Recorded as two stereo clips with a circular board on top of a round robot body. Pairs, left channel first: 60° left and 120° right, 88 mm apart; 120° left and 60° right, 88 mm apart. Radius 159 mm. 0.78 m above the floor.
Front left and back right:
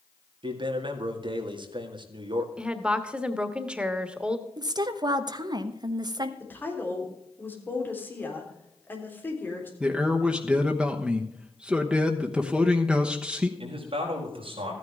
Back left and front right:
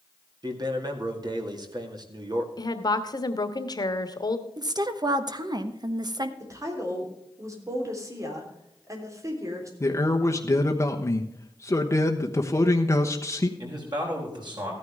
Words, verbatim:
She'd been a member of Daly's famous New York. It had boxes and broken chairs, old... Instead of Wild Time, and the second... The title was Boadicea, and the figures... The air was dead about me, so dead that the floating dust seeped... In his battle with the sun,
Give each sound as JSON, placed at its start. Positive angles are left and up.
{"t": 0.4, "sound": "a man speaking", "azimuth_deg": -95, "distance_m": 2.0}
{"t": 2.6, "sound": "a woman speaking", "azimuth_deg": 160, "distance_m": 1.4}
{"t": 4.6, "sound": "a woman speaking", "azimuth_deg": -90, "distance_m": 1.4}
{"t": 6.4, "sound": "a woman speaking", "azimuth_deg": -10, "distance_m": 3.5}
{"t": 9.8, "sound": "a man speaking", "azimuth_deg": 165, "distance_m": 1.2}
{"t": 13.6, "sound": "a man speaking", "azimuth_deg": -95, "distance_m": 5.0}